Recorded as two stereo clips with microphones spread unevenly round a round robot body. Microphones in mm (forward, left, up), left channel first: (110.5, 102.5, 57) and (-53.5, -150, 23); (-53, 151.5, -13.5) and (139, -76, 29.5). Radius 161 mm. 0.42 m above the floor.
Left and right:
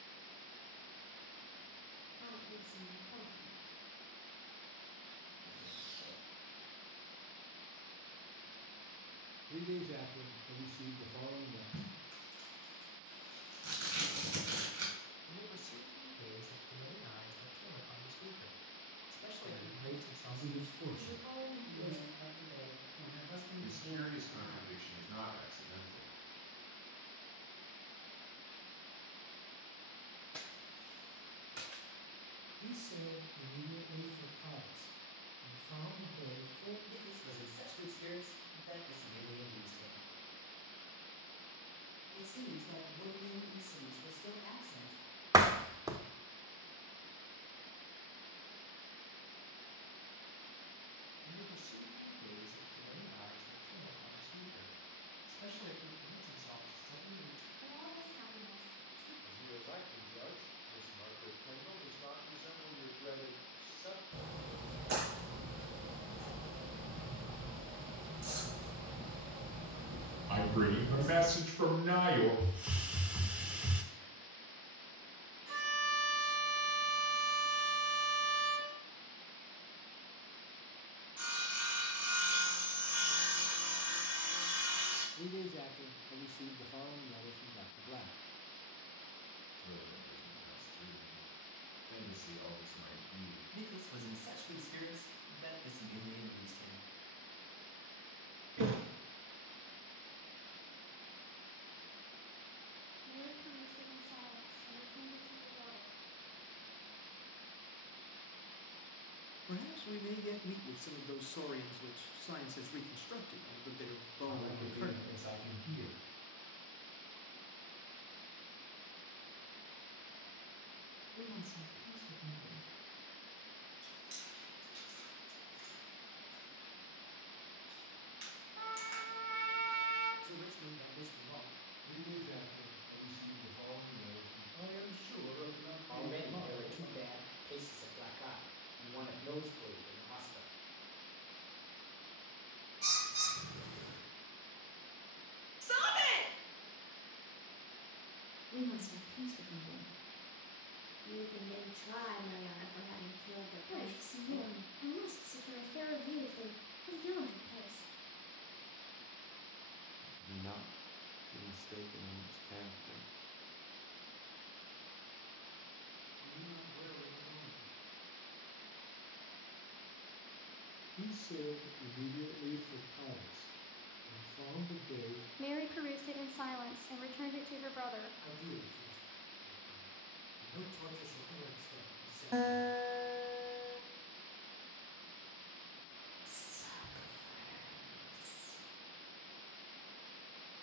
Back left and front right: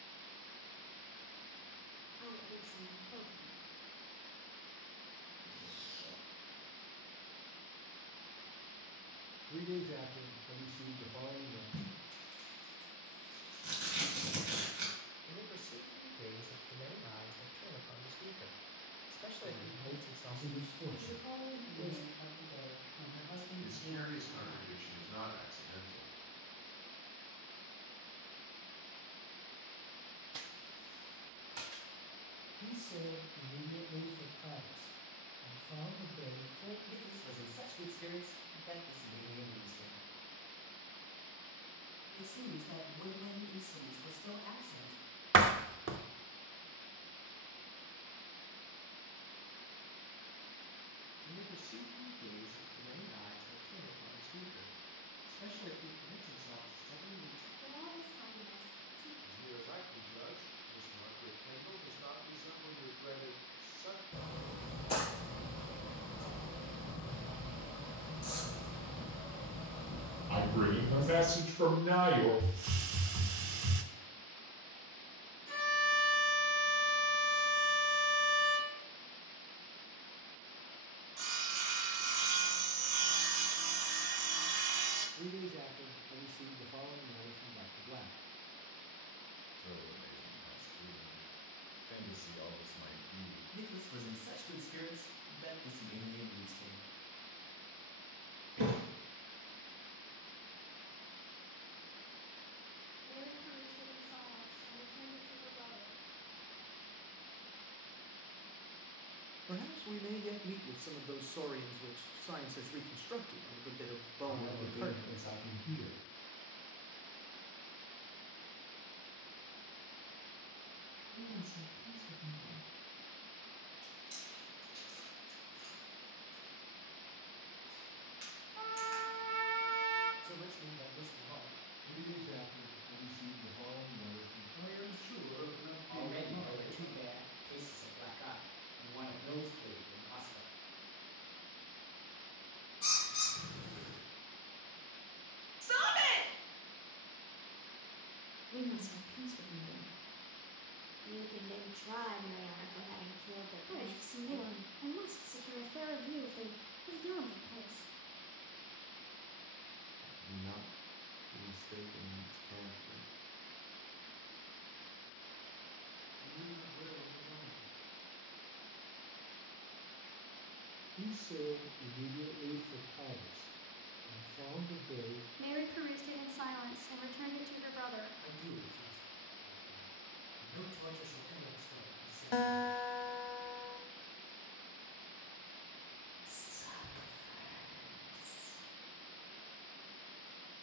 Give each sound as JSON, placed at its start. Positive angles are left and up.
{"t": 2.2, "sound": "a woman speaking", "azimuth_deg": 60, "distance_m": 1.5}
{"t": 5.5, "sound": "a squeak", "azimuth_deg": -135, "distance_m": 2.5}
{"t": 9.5, "sound": "a man speaking", "azimuth_deg": -145, "distance_m": 0.9}
{"t": 11.7, "sound": "tape being pulled", "azimuth_deg": -90, "distance_m": 3.0}
{"t": 15.3, "sound": "a man speaking", "azimuth_deg": 55, "distance_m": 1.3}
{"t": 19.4, "sound": "a man speaking", "azimuth_deg": -120, "distance_m": 1.1}
{"t": 21.0, "sound": "a woman speaking", "azimuth_deg": -165, "distance_m": 2.5}
{"t": 23.6, "sound": "a man speaking", "azimuth_deg": -115, "distance_m": 3.5}
{"t": 30.3, "sound": "footsteps", "azimuth_deg": -25, "distance_m": 1.1}
{"t": 32.6, "sound": "a man speaking", "azimuth_deg": -140, "distance_m": 1.8}
{"t": 36.9, "sound": "a man speaking", "azimuth_deg": -150, "distance_m": 3.0}
{"t": 42.1, "sound": "a man speaking", "azimuth_deg": 130, "distance_m": 2.0}
{"t": 45.3, "sound": "a door slam", "azimuth_deg": -70, "distance_m": 0.7}
{"t": 51.2, "sound": "a man speaking", "azimuth_deg": -130, "distance_m": 3.0}
{"t": 57.6, "sound": "a woman speaking", "azimuth_deg": -135, "distance_m": 4.0}
{"t": 59.2, "sound": "a man speaking", "azimuth_deg": -20, "distance_m": 1.9}
{"t": 64.1, "sound": "a splash", "azimuth_deg": -155, "distance_m": 3.5}
{"t": 70.3, "sound": "a man speaking", "azimuth_deg": -120, "distance_m": 4.5}
{"t": 72.4, "sound": "a hiss", "azimuth_deg": -45, "distance_m": 0.6}
{"t": 75.5, "sound": "a violin", "azimuth_deg": -110, "distance_m": 4.5}
{"t": 81.2, "sound": "sawing", "azimuth_deg": -35, "distance_m": 1.2}
{"t": 85.2, "sound": "a man speaking", "azimuth_deg": -5, "distance_m": 0.7}
{"t": 89.6, "sound": "a man speaking", "azimuth_deg": 95, "distance_m": 1.4}
{"t": 93.5, "sound": "a man speaking", "azimuth_deg": -100, "distance_m": 2.0}
{"t": 98.6, "sound": "a thud", "azimuth_deg": -90, "distance_m": 1.8}
{"t": 103.1, "sound": "a woman speaking", "azimuth_deg": -155, "distance_m": 0.9}
{"t": 109.5, "sound": "a man speaking", "azimuth_deg": 45, "distance_m": 0.8}
{"t": 114.3, "sound": "a man speaking", "azimuth_deg": -170, "distance_m": 3.0}
{"t": 121.1, "sound": "a woman speaking", "azimuth_deg": -105, "distance_m": 3.5}
{"t": 123.8, "sound": "chewing", "azimuth_deg": -115, "distance_m": 2.5}
{"t": 128.6, "sound": "a trumpet", "azimuth_deg": -65, "distance_m": 0.9}
{"t": 130.2, "sound": "a man speaking", "azimuth_deg": -125, "distance_m": 1.4}
{"t": 131.8, "sound": "a man speaking", "azimuth_deg": -130, "distance_m": 4.0}
{"t": 134.5, "sound": "a man speaking", "azimuth_deg": 170, "distance_m": 2.0}
{"t": 135.9, "sound": "a man speaking", "azimuth_deg": -40, "distance_m": 1.7}
{"t": 142.8, "sound": "a bird", "azimuth_deg": 175, "distance_m": 2.5}
{"t": 145.6, "sound": "a shout", "azimuth_deg": -65, "distance_m": 2.0}
{"t": 148.5, "sound": "a woman speaking", "azimuth_deg": 130, "distance_m": 1.2}
{"t": 151.1, "sound": "a woman speaking", "azimuth_deg": 20, "distance_m": 0.9}
{"t": 153.7, "sound": "a woman speaking", "azimuth_deg": 30, "distance_m": 0.9}
{"t": 160.0, "sound": "a man speaking", "azimuth_deg": -50, "distance_m": 0.8}
{"t": 166.2, "sound": "a man speaking", "azimuth_deg": -95, "distance_m": 2.0}
{"t": 171.0, "sound": "a man speaking", "azimuth_deg": 15, "distance_m": 0.8}
{"t": 175.4, "sound": "a woman speaking", "azimuth_deg": -35, "distance_m": 0.8}
{"t": 178.2, "sound": "a man speaking", "azimuth_deg": 95, "distance_m": 1.8}
{"t": 182.3, "sound": "a guitar", "azimuth_deg": 155, "distance_m": 0.6}
{"t": 186.2, "sound": "whispering", "azimuth_deg": -170, "distance_m": 2.0}